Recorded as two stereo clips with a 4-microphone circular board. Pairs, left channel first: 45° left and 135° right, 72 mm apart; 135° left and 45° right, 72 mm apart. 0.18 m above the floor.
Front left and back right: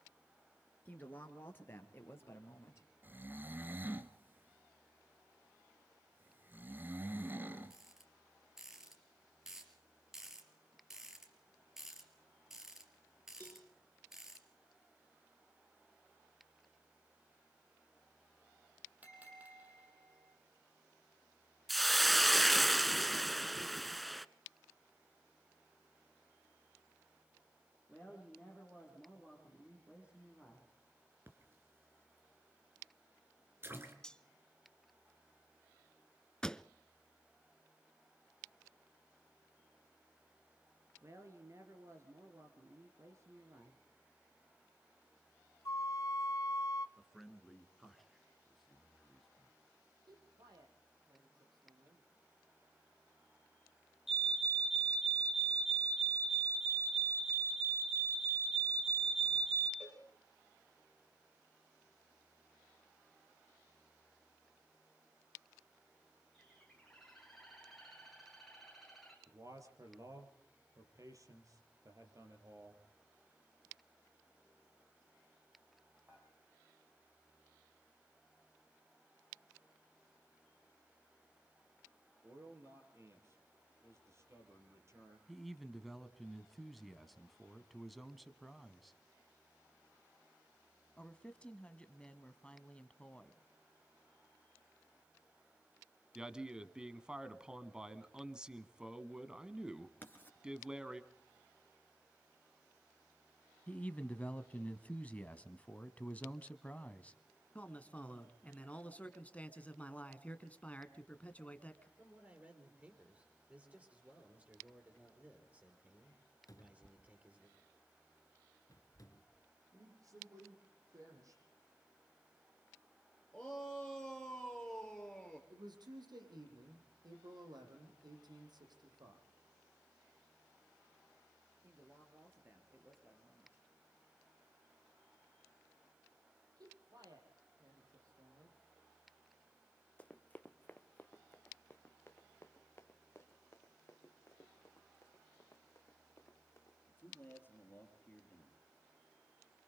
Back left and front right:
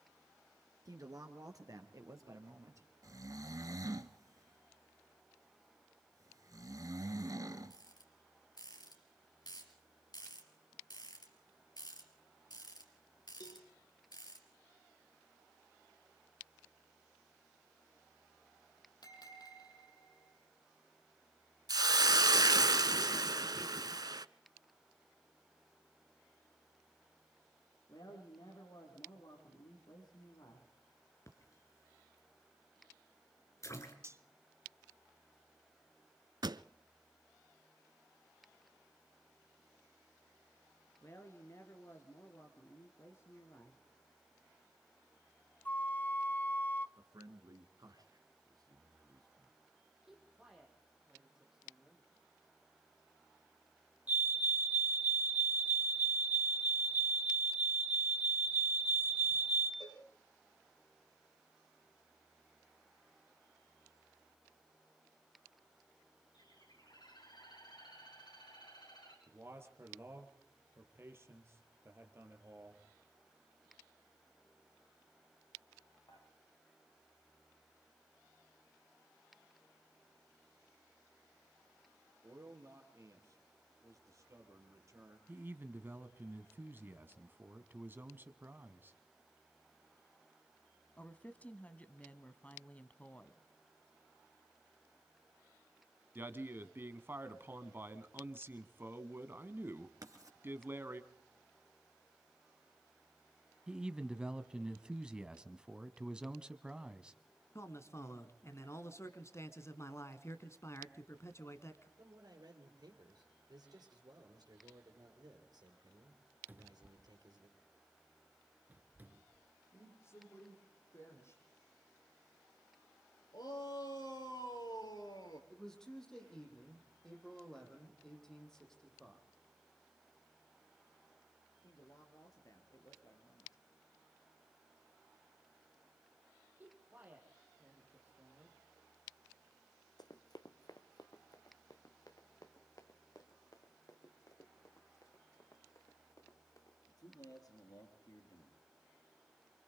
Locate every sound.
0.8 s a woman speaking: 20° right, 2.5 m; by 2.9 s 5° right, 4 m
3.0 s snoring: 75° right, 1.3 m
7.7 s a rattle: 145° left, 4.5 m
13.4 s a cowbell: 115° left, 4 m
19.0 s a bell: 160° left, 5.5 m
21.7 s a hiss: 45° right, 0.7 m
27.9 s a man speaking: 150° left, 7 m
31.3 s a splash: 175° left, 3 m
34.0 s cutlery clinking: 30° right, 0.9 m
36.4 s a pop: 35° right, 0.6 m
41.0 s a man speaking: 175° right, 3 m
45.6 s a flute: 75° left, 0.5 m
47.0 s a man speaking: 45° right, 2.5 m
50.0 s a man speaking: 125° right, 6 m
54.1 s a fire alarm: 70° right, 2 m
59.8 s a cowbell: 165° left, 8.5 m
66.3 s a bird: 135° left, 5.5 m
69.3 s a man speaking: 95° right, 4 m
76.1 s dishes clattering: 160° left, 9.5 m
82.2 s a man speaking: 90° right, 5.5 m
85.3 s a man speaking: 45° right, 1.2 m
91.0 s a woman speaking: 100° left, 1.0 m
96.2 s a man speaking: 65° right, 1.3 m
100.0 s writing: 15° right, 3.5 m
103.7 s a man speaking: 15° left, 1.0 m
107.5 s a man speaking: 110° left, 1.7 m
112.0 s a man speaking: 65° right, 5 m
116.5 s a cupboard door: 20° left, 1.0 m
119.7 s a woman speaking: 170° right, 9 m
123.3 s a shout: 130° left, 5 m
125.5 s a man speaking: 140° right, 6 m
131.6 s a woman speaking: 170° left, 4 m
136.6 s a man speaking: 110° right, 6 m
140.0 s running footsteps: 115° left, 0.7 m; by 146.8 s 100° left, 4 m
146.9 s a man speaking: 105° left, 4.5 m